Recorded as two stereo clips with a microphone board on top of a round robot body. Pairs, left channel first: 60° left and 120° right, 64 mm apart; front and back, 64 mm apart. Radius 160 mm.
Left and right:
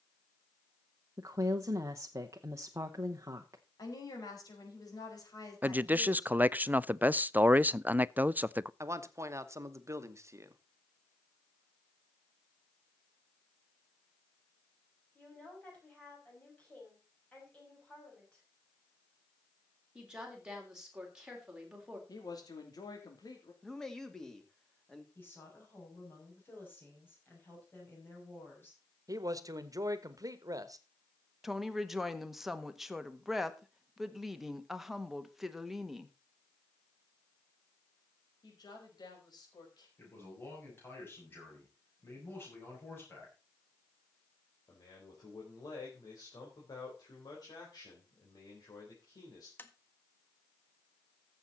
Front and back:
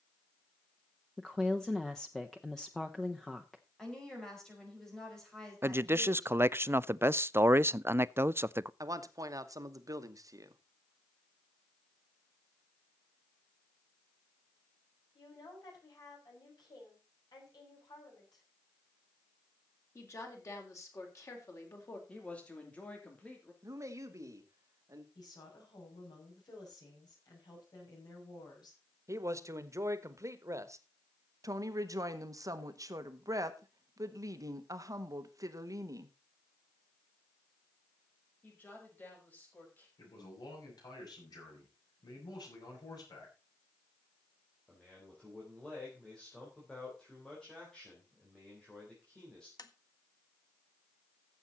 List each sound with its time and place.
1.2 s a woman speaking: 80° right, 1.0 m
3.8 s a woman speaking: 85° left, 5 m
5.6 s a man speaking: 165° right, 0.5 m
8.8 s a man speaking: 160° right, 1.3 m
15.2 s a woman speaking: 10° right, 6 m
19.9 s a woman speaking: 40° right, 3.5 m
22.1 s a man speaking: 70° left, 3 m
23.6 s a man speaking: 145° left, 2.5 m
25.1 s a woman speaking: straight ahead, 7 m
29.1 s a man speaking: 145° right, 1.4 m
31.4 s a woman speaking: 155° left, 1.5 m
38.4 s a woman speaking: 65° left, 5.5 m
40.0 s a man speaking: straight ahead, 7 m
44.7 s a man speaking: 80° left, 4 m
49.6 s tapping: straight ahead, 1.3 m